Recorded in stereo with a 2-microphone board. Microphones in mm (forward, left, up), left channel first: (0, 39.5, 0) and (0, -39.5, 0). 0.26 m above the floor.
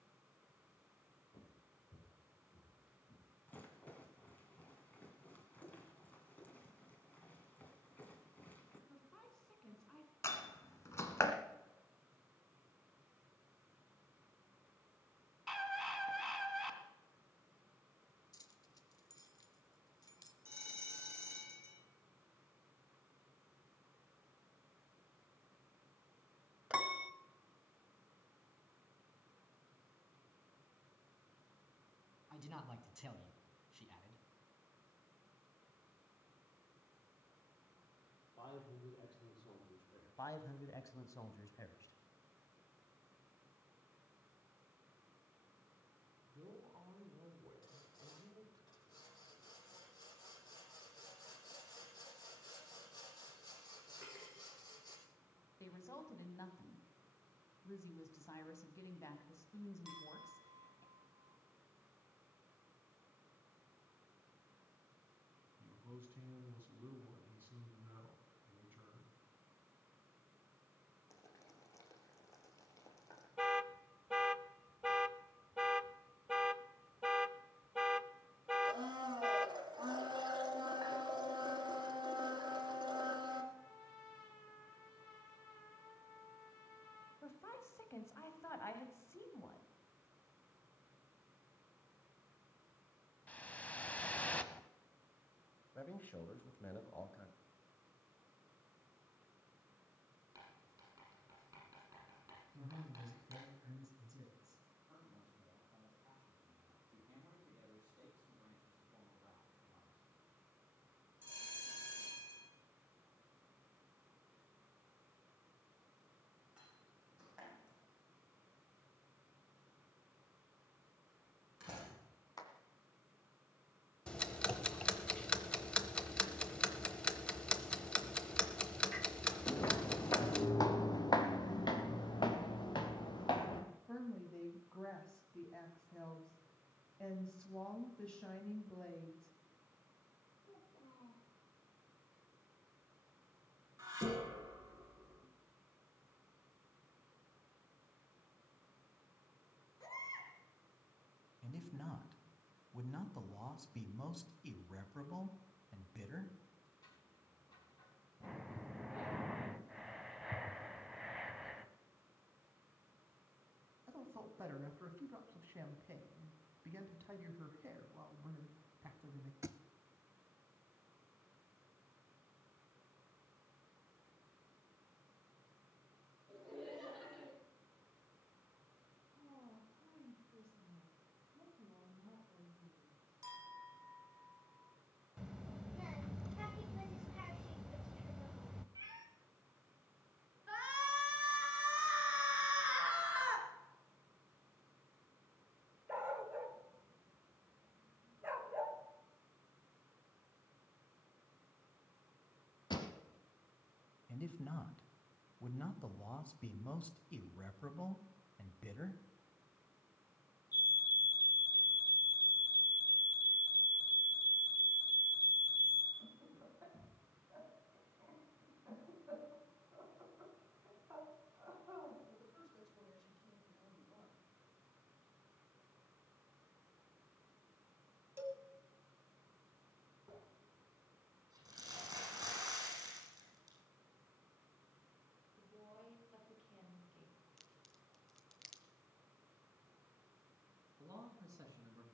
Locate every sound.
1.3 s footsteps: 75° left (ahead or behind), 3.5 m; by 3.2 s 80° left, 4.5 m
3.5 s a rattle: 20° left (ahead or behind), 2.5 m
8.9 s a woman speaking: 10° left (ahead or behind), 3 m
10.2 s a door slam: 35° left (ahead or behind), 1.7 m
15.5 s a scream: centre (ahead or behind), 2.5 m
18.3 s keys jangling: 55° left (ahead or behind), 1.2 m
20.4 s a bell: 35° right (ahead or behind), 2.5 m
26.7 s a piano: 15° right (ahead or behind), 0.9 m
32.3 s a man speaking: 5° right (ahead or behind), 1.9 m
38.4 s a man speaking: 70° left (ahead or behind), 6.5 m
40.2 s a man speaking: 40° left (ahead or behind), 1.4 m
46.3 s a man speaking: 60° right (ahead or behind), 2 m
47.6 s sawing: 55° left (ahead or behind), 6 m
54.0 s cutlery clinking: 40° right (ahead or behind), 9.5 m
55.6 s a woman speaking: 40° left (ahead or behind), 1.9 m
59.9 s a clink: 5° right (ahead or behind), 6.5 m
65.6 s a man speaking: 25° right (ahead or behind), 2 m
71.1 s boiling: 40° left (ahead or behind), 1.7 m
73.4 s an alarm: 10° right (ahead or behind), 0.6 m
78.7 s a blender: 70° right (ahead or behind), 2 m
83.5 s a trumpet: 10° right (ahead or behind), 8.5 m
87.2 s a woman speaking: 35° left (ahead or behind), 1.5 m
93.3 s a whoosh: 20° left (ahead or behind), 0.8 m
95.8 s a man speaking: 25° left (ahead or behind), 1.3 m
100.3 s writing: 45° right (ahead or behind), 6.5 m
102.5 s a man speaking: 50° right (ahead or behind), 4.5 m
104.9 s a man speaking: 25° right (ahead or behind), 8 m
111.2 s a bell: 25° right (ahead or behind), 6.5 m
116.6 s a door slam: 10° right (ahead or behind), 9.5 m
122.4 s a clap: 50° left (ahead or behind), 2.5 m
124.1 s ticking: 15° left (ahead or behind), 1.0 m
129.5 s footsteps: 35° left (ahead or behind), 1.7 m; by 133.6 s 85° left, 2.5 m
133.9 s a woman speaking: 15° left (ahead or behind), 1.4 m
140.4 s a child speaking: 75° left (ahead or behind), 3.5 m
143.8 s dishes clattering: 40° right (ahead or behind), 3 m
149.8 s a baby crying: 50° left (ahead or behind), 3 m
151.4 s a man speaking: 5° right (ahead or behind), 1.5 m
156.8 s scissors: 55° left (ahead or behind), 6 m
158.2 s breathing: 5° right (ahead or behind), 0.9 m
163.9 s a man speaking: 30° right (ahead or behind), 2 m
169.4 s a thud: 40° right (ahead or behind), 0.5 m
176.3 s laughter: centre (ahead or behind), 9.5 m
179.2 s a woman speaking: 30° right (ahead or behind), 5.5 m
183.2 s a clink: 35° right (ahead or behind), 7.5 m
185.2 s a child speaking: 10° right (ahead or behind), 0.6 m
188.8 s a cat meowing: 55° right (ahead or behind), 1.6 m
190.5 s a shout: 20° right (ahead or behind), 4 m
195.9 s a dog barking: 25° right (ahead or behind), 1.6 m
202.7 s a pop: 75° left (ahead or behind), 1.8 m
204.1 s a man speaking: 20° left (ahead or behind), 1.0 m
210.5 s a fire alarm: 60° left (ahead or behind), 6.5 m
216.0 s laughter: 30° right (ahead or behind), 3.5 m
222.1 s a woman speaking: centre (ahead or behind), 9 m
228.2 s a cowbell: 30° right (ahead or behind), 2.0 m
230.1 s crumpling: 50° right (ahead or behind), 5 m
235.4 s a woman speaking: 10° right (ahead or behind), 5.5 m
237.4 s a crack: 5° left (ahead or behind), 1.4 m
240.8 s a man speaking: 40° right (ahead or behind), 3.5 m